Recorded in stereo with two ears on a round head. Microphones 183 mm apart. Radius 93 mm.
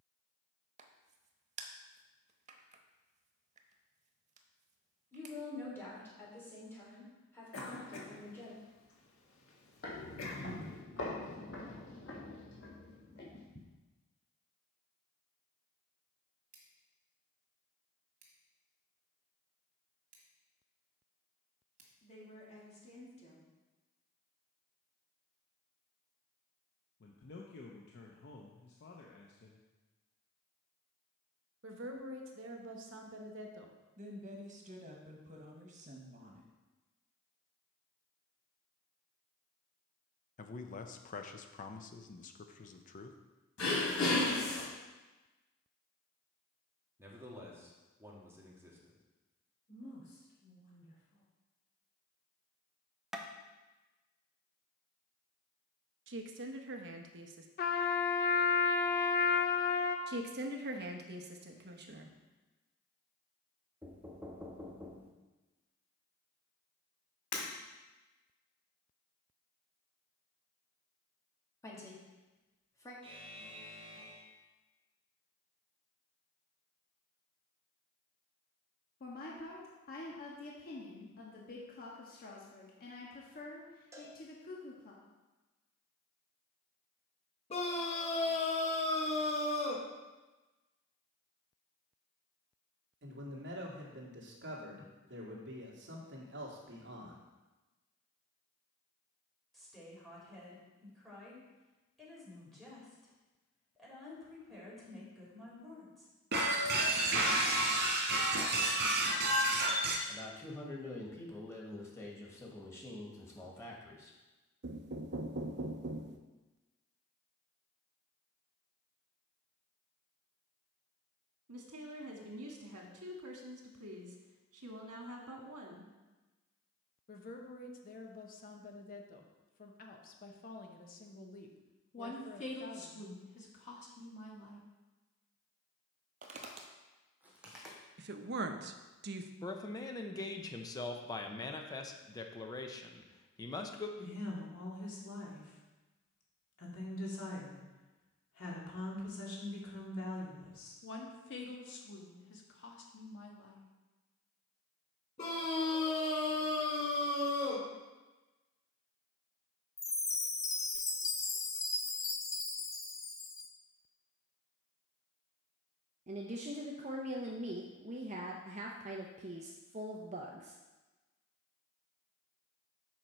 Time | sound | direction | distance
0.8 | a crack | 35° right (ahead or behind) | 0.8 m
5.1 | a woman speaking | 10° left (ahead or behind) | 3 m
7.5 | a cough | 70° left (ahead or behind) | 1.9 m
9.8 | footsteps | 55° left (ahead or behind) | 2.5 m
16.5 | scissors | 40° right (ahead or behind) | 2 m
22.0 | a woman speaking | 35° left (ahead or behind) | 2.5 m
27.0 | a man speaking | 50° left (ahead or behind) | 0.7 m
31.6 | a woman speaking | 65° right (ahead or behind) | 1.1 m
34.0 | a woman speaking | 35° right (ahead or behind) | 1.1 m
40.4 | a man speaking | 40° left (ahead or behind) | 0.7 m
43.6 | throat clearing | 85° left | 3.5 m
47.0 | a man speaking | 10° right (ahead or behind) | 1.5 m
49.7 | a woman speaking | 40° left (ahead or behind) | 4 m
53.1 | tapping | centre (ahead or behind) | 0.8 m
56.1 | a woman speaking | 65° right (ahead or behind) | 0.8 m
57.6 | a trumpet | 45° left (ahead or behind) | 0.6 m
60.1 | a woman speaking | 55° right (ahead or behind) | 1.0 m
63.8 | knocking | 10° right (ahead or behind) | 0.7 m
67.3 | breaking glass | 40° left (ahead or behind) | 2.0 m
71.6 | a woman speaking | 15° left (ahead or behind) | 1.9 m
73.0 | a buzzer | 30° right (ahead or behind) | 2.5 m
79.0 | a woman speaking | 50° left (ahead or behind) | 1.2 m
83.9 | a cowbell | 15° right (ahead or behind) | 1.2 m
87.5 | a scream | 35° left (ahead or behind) | 1.4 m
93.0 | a man speaking | 60° right (ahead or behind) | 1.8 m
99.5 | a woman speaking | centre (ahead or behind) | 3.5 m
106.3 | breaking glass | 55° right (ahead or behind) | 1.5 m
110.1 | a man speaking | 10° left (ahead or behind) | 1.4 m
114.6 | knocking | 55° right (ahead or behind) | 0.6 m
121.5 | a woman speaking | 80° right | 1.5 m
127.1 | a woman speaking | 45° left (ahead or behind) | 1.0 m
131.9 | a woman speaking | 35° left (ahead or behind) | 1.3 m
136.2 | footsteps | 40° right (ahead or behind) | 1.2 m
138.0 | a woman speaking | 55° right (ahead or behind) | 0.6 m
139.4 | a man speaking | 20° left (ahead or behind) | 0.7 m
144.0 | a woman speaking | 80° left | 2 m
150.8 | a woman speaking | 65° left (ahead or behind) | 1.5 m
155.2 | a scream | 30° left (ahead or behind) | 2.5 m
159.8 | a chime | 15° left (ahead or behind) | 0.8 m
166.1 | a woman speaking | 35° right (ahead or behind) | 0.6 m